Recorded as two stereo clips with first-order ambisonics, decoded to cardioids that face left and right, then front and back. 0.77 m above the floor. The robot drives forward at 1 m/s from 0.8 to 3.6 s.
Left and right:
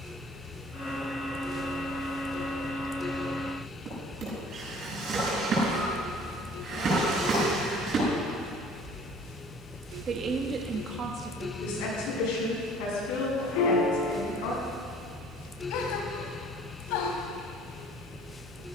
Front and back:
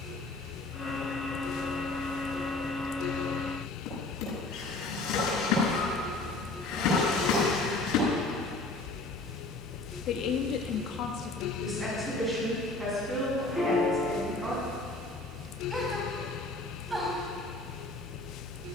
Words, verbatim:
They aimed it in constantly. This exhibition has filled heads in the art.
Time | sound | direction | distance
3.9 | a drawer | 35° right | 6.5 m
10.1 | a woman speaking | 30° right | 1.0 m
11.6 | a woman speaking | 105° left | 6 m
13.6 | a piano | 95° left | 4.5 m
15.7 | a gasp | 105° left | 2.5 m